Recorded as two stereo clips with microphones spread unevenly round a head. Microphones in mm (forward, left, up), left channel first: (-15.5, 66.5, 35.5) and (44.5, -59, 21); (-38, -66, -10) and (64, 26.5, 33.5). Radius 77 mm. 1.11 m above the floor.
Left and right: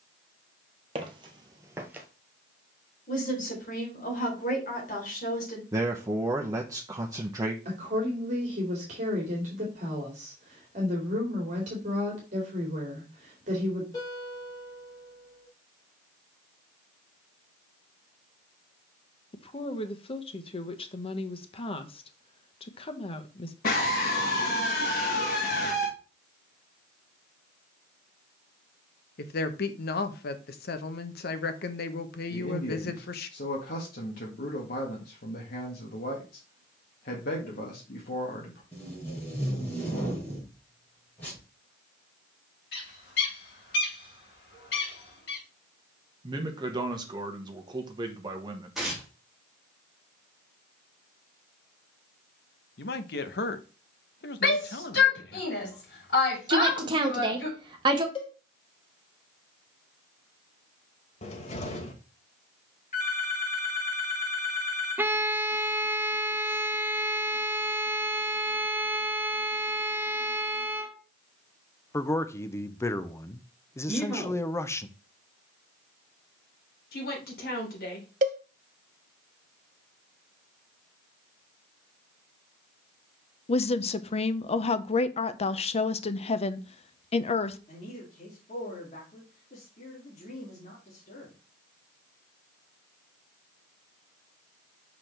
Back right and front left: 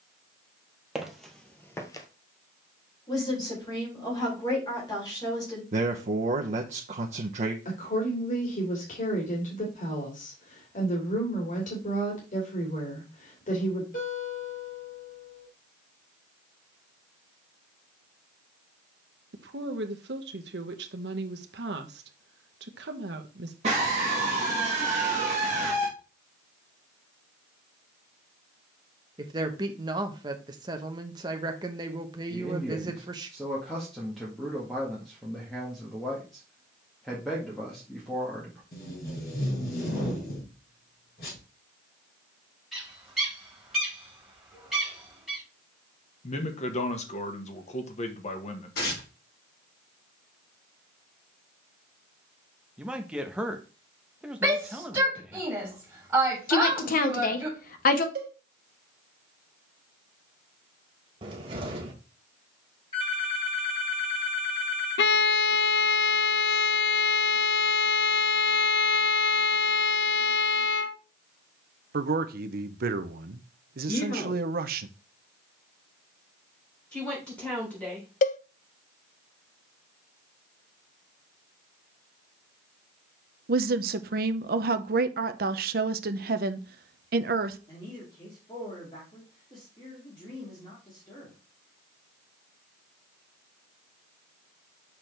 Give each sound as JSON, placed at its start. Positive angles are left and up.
{"t": 0.9, "sound": "footsteps", "azimuth_deg": -20, "distance_m": 1.4}
{"t": 3.1, "sound": "a woman speaking", "azimuth_deg": 155, "distance_m": 4.0}
{"t": 5.7, "sound": "a man speaking", "azimuth_deg": 0, "distance_m": 0.8}
{"t": 7.7, "sound": "a woman speaking", "azimuth_deg": -105, "distance_m": 2.5}
{"t": 13.9, "sound": "a guitar", "azimuth_deg": 180, "distance_m": 4.0}
{"t": 19.3, "sound": "a woman speaking", "azimuth_deg": 65, "distance_m": 1.1}
{"t": 23.6, "sound": "a scream", "azimuth_deg": 95, "distance_m": 1.6}
{"t": 29.2, "sound": "a woman speaking", "azimuth_deg": 110, "distance_m": 1.0}
{"t": 32.3, "sound": "a man speaking", "azimuth_deg": 140, "distance_m": 1.8}
{"t": 38.7, "sound": "tape being pulled", "azimuth_deg": -170, "distance_m": 4.5}
{"t": 42.7, "sound": "a bird", "azimuth_deg": 130, "distance_m": 3.5}
{"t": 46.2, "sound": "a man speaking", "azimuth_deg": -120, "distance_m": 1.4}
{"t": 48.8, "sound": "tearing paper", "azimuth_deg": -155, "distance_m": 3.5}
{"t": 52.8, "sound": "a man speaking", "azimuth_deg": 130, "distance_m": 0.9}
{"t": 54.4, "sound": "a shout", "azimuth_deg": 120, "distance_m": 4.0}
{"t": 56.5, "sound": "a woman speaking", "azimuth_deg": -125, "distance_m": 1.4}
{"t": 58.1, "sound": "a cowbell", "azimuth_deg": 60, "distance_m": 1.3}
{"t": 61.2, "sound": "a cupboard door", "azimuth_deg": 85, "distance_m": 1.4}
{"t": 62.9, "sound": "a phone ringing", "azimuth_deg": 160, "distance_m": 4.5}
{"t": 65.0, "sound": "a violin", "azimuth_deg": -145, "distance_m": 0.5}
{"t": 71.9, "sound": "a man speaking", "azimuth_deg": 45, "distance_m": 0.8}
{"t": 73.9, "sound": "a man speaking", "azimuth_deg": -160, "distance_m": 3.5}
{"t": 76.9, "sound": "a woman speaking", "azimuth_deg": 140, "distance_m": 3.5}
{"t": 78.2, "sound": "a cowbell", "azimuth_deg": -100, "distance_m": 0.5}
{"t": 83.5, "sound": "a woman speaking", "azimuth_deg": 75, "distance_m": 0.6}
{"t": 87.7, "sound": "a man speaking", "azimuth_deg": 160, "distance_m": 3.0}